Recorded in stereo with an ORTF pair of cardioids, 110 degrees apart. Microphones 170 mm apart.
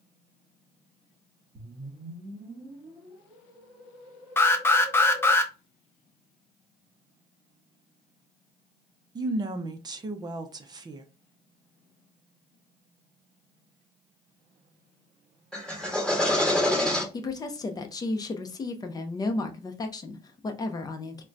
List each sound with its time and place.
1.6 s a whoosh: 40° right, 1.2 m
4.4 s an alarm: 15° left, 0.6 m
9.2 s a woman speaking: 25° right, 0.6 m
15.5 s a drill: 5° left, 1.2 m
17.1 s a woman speaking: 25° left, 0.6 m